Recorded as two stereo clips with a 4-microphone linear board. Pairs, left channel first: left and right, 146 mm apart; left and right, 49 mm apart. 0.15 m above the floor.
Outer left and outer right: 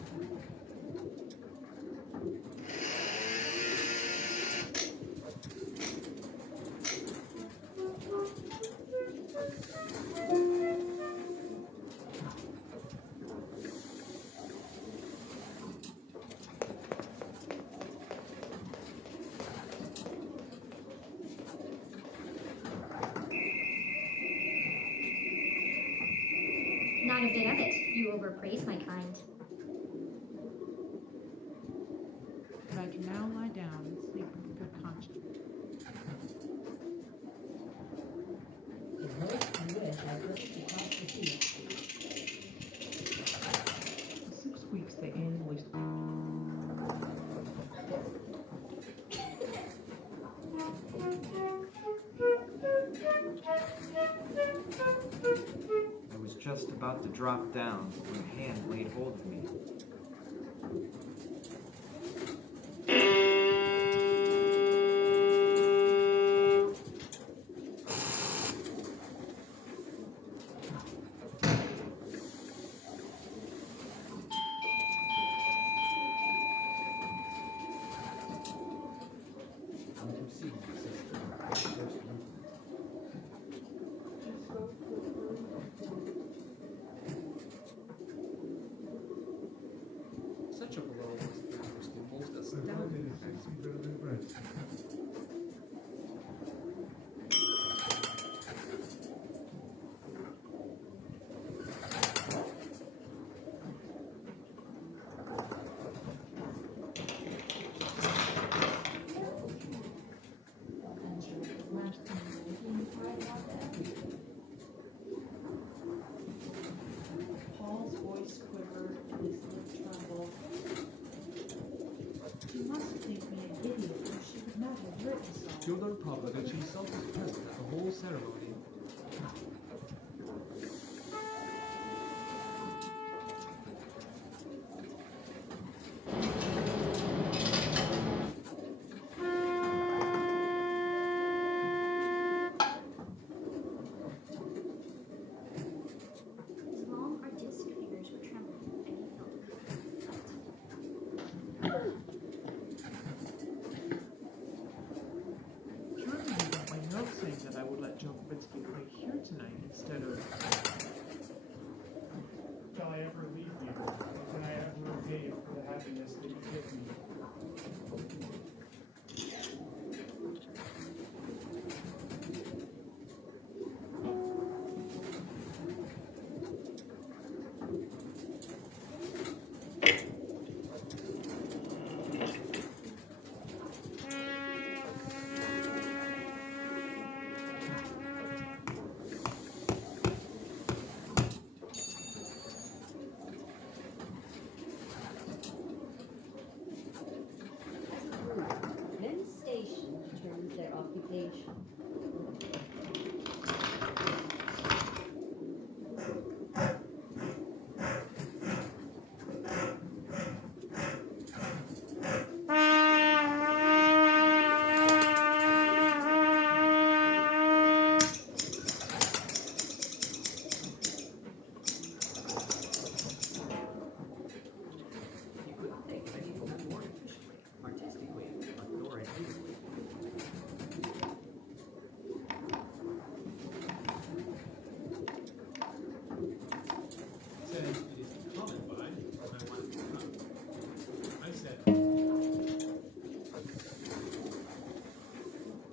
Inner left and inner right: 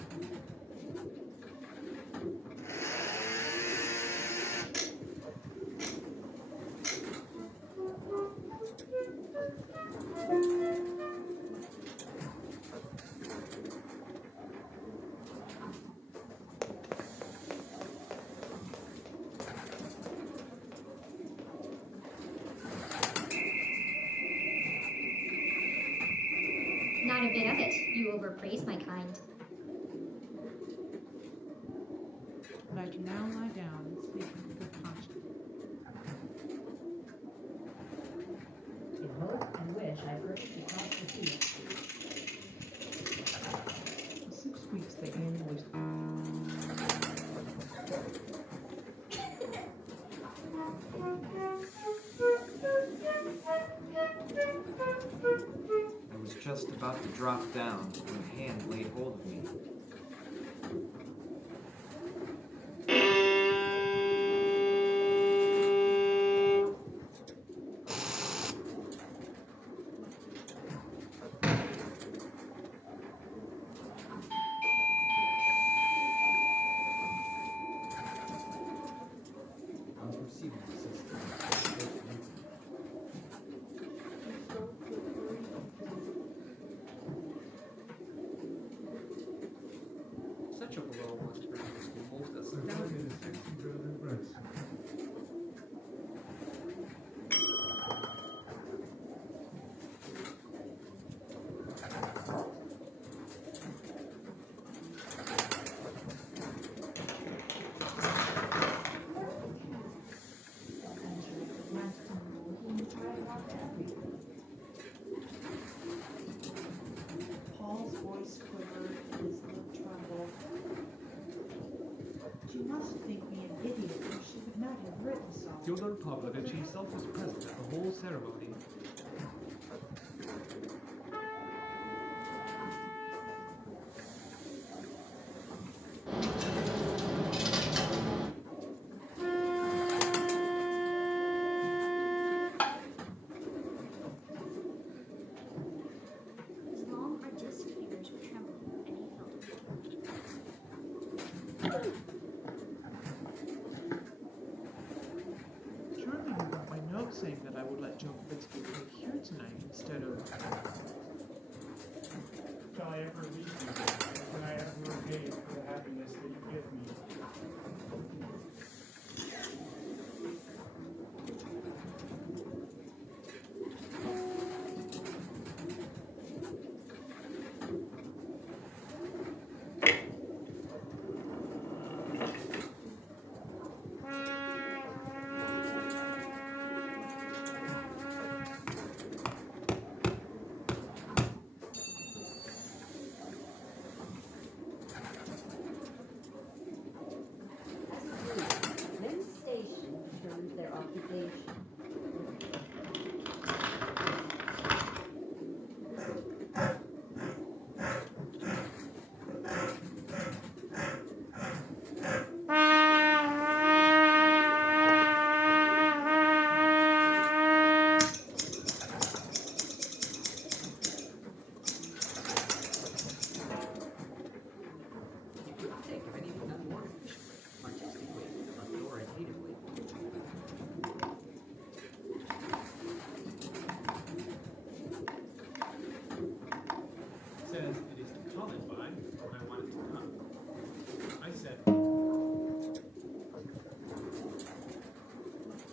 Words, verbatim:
Not a bit of it. You overpraise my kind. But I can now lie down and sleep with a good conscience. The rope and wedge had urged across the field. For six weeks the inn was... I was just about to drop down when a hand laid hold of me. On perceiving the sister, burst weeping. Such a hello must produce the most astounding. I find it a sexy velvet breast. Paul's voice quivered and his lip trembled. She must think me an idiot, or she would not have written so. Fyodor Pavlovich himself was present at the whole ceremony. His long, artistic fingers were trembling, and he felt weak and faint. Surely you got my note saying that I would let Jokovinsky play here tonight instead of... Shall I ever leave you? Or can I ever repay you for the happiness that you give me? As a rule, men station determines their occupation. The You couldn't think of anything done more efficiently, artistically, authoritatively. Says it is to codify what I want to become. I said...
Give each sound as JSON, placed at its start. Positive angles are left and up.
{"t": 2.6, "sound": "a blender", "side_deg": 55, "distance_m": 1.4}
{"t": 4.7, "sound": "ticking", "side_deg": 5, "distance_m": 2.0}
{"t": 7.3, "sound": "a flute", "side_deg": -15, "distance_m": 1.4}
{"t": 10.3, "sound": "a piano", "side_deg": 45, "distance_m": 4.0}
{"t": 16.6, "sound": "running footsteps", "side_deg": 15, "distance_m": 0.6}
{"t": 23.3, "sound": "an alarm", "side_deg": -25, "distance_m": 5.0}
{"t": 27.0, "sound": "a woman speaking", "side_deg": -15, "distance_m": 2.0}
{"t": 32.7, "sound": "a woman speaking", "side_deg": 5, "distance_m": 1.0}
{"t": 39.0, "sound": "a man speaking", "side_deg": 30, "distance_m": 3.0}
{"t": 40.4, "sound": "typing on a keyboard", "side_deg": 65, "distance_m": 4.0}
{"t": 44.3, "sound": "a woman speaking", "side_deg": -10, "distance_m": 1.4}
{"t": 45.7, "sound": "a guitar", "side_deg": 25, "distance_m": 0.8}
{"t": 47.7, "sound": "a cough", "side_deg": 10, "distance_m": 5.5}
{"t": 50.5, "sound": "a flute", "side_deg": 0, "distance_m": 6.0}
{"t": 56.1, "sound": "a man speaking", "side_deg": 15, "distance_m": 1.3}
{"t": 62.9, "sound": "a violin", "side_deg": 10, "distance_m": 1.0}
{"t": 67.9, "sound": "a hiss", "side_deg": -15, "distance_m": 0.5}
{"t": 71.4, "sound": "a gunshot", "side_deg": -25, "distance_m": 1.1}
{"t": 74.3, "sound": "a doorbell", "side_deg": 30, "distance_m": 3.5}
{"t": 80.0, "sound": "a man speaking", "side_deg": 0, "distance_m": 2.5}
{"t": 81.5, "sound": "cutlery clinking", "side_deg": 45, "distance_m": 4.0}
{"t": 84.2, "sound": "a woman speaking", "side_deg": -15, "distance_m": 7.0}
{"t": 90.5, "sound": "a man speaking", "side_deg": 25, "distance_m": 2.0}
{"t": 92.5, "sound": "a man speaking", "side_deg": -5, "distance_m": 2.5}
{"t": 97.3, "sound": "a bell", "side_deg": 45, "distance_m": 0.6}
{"t": 102.3, "sound": "a clink", "side_deg": 70, "distance_m": 2.5}
{"t": 107.0, "sound": "crumpling", "side_deg": 55, "distance_m": 1.9}
{"t": 109.1, "sound": "a child speaking", "side_deg": 45, "distance_m": 3.5}
{"t": 110.8, "sound": "a woman speaking", "side_deg": -20, "distance_m": 6.5}
{"t": 117.5, "sound": "a woman speaking", "side_deg": 10, "distance_m": 4.5}
{"t": 122.5, "sound": "a woman speaking", "side_deg": 25, "distance_m": 2.5}
{"t": 125.7, "sound": "a man speaking", "side_deg": 30, "distance_m": 1.4}
{"t": 131.1, "sound": "a trumpet", "side_deg": 35, "distance_m": 3.0}
{"t": 136.1, "sound": "a dropped coin", "side_deg": -10, "distance_m": 1.1}
{"t": 139.2, "sound": "a flute", "side_deg": 0, "distance_m": 0.7}
{"t": 142.6, "sound": "tapping", "side_deg": 30, "distance_m": 0.7}
{"t": 146.7, "sound": "a woman speaking", "side_deg": -15, "distance_m": 2.0}
{"t": 151.2, "sound": "running footsteps", "side_deg": -10, "distance_m": 1.0}
{"t": 156.0, "sound": "a woman speaking", "side_deg": 15, "distance_m": 1.5}
{"t": 162.7, "sound": "a man speaking", "side_deg": 25, "distance_m": 5.5}
{"t": 169.1, "sound": "a camera shutter", "side_deg": 45, "distance_m": 2.0}
{"t": 174.0, "sound": "a guitar", "side_deg": -5, "distance_m": 7.0}
{"t": 179.8, "sound": "a clunk", "side_deg": 50, "distance_m": 0.8}
{"t": 184.0, "sound": "a trumpet", "side_deg": 65, "distance_m": 3.0}
{"t": 188.7, "sound": "knocking", "side_deg": 20, "distance_m": 0.8}
{"t": 191.7, "sound": "a clink", "side_deg": 40, "distance_m": 2.0}
{"t": 197.9, "sound": "a woman speaking", "side_deg": 55, "distance_m": 4.5}
{"t": 202.4, "sound": "crumpling", "side_deg": -30, "distance_m": 1.5}
{"t": 206.0, "sound": "sawing", "side_deg": 5, "distance_m": 6.0}
{"t": 212.5, "sound": "a trumpet", "side_deg": -20, "distance_m": 1.9}
{"t": 218.0, "sound": "scissors", "side_deg": 0, "distance_m": 2.5}
{"t": 223.5, "sound": "a snare drum", "side_deg": 60, "distance_m": 4.0}
{"t": 225.4, "sound": "a man speaking", "side_deg": -15, "distance_m": 1.5}
{"t": 230.8, "sound": "an alarm clock", "side_deg": -50, "distance_m": 1.0}
{"t": 237.4, "sound": "a man speaking", "side_deg": 30, "distance_m": 2.5}
{"t": 241.7, "sound": "a guitar", "side_deg": 75, "distance_m": 0.8}